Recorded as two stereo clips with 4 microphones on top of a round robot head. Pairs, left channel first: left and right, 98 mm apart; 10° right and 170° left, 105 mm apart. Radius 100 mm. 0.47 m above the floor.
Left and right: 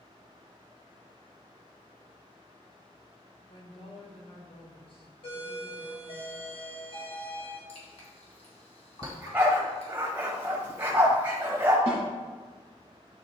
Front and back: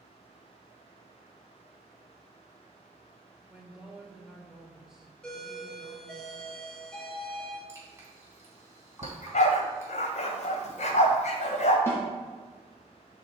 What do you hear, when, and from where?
3.5 s a woman speaking: 90° left, 2.5 m
5.2 s a doorbell: 75° left, 3 m
7.7 s dripping: 110° left, 3.5 m
9.0 s a dog barking: 15° right, 1.3 m
11.9 s a snare drum: 60° left, 3.5 m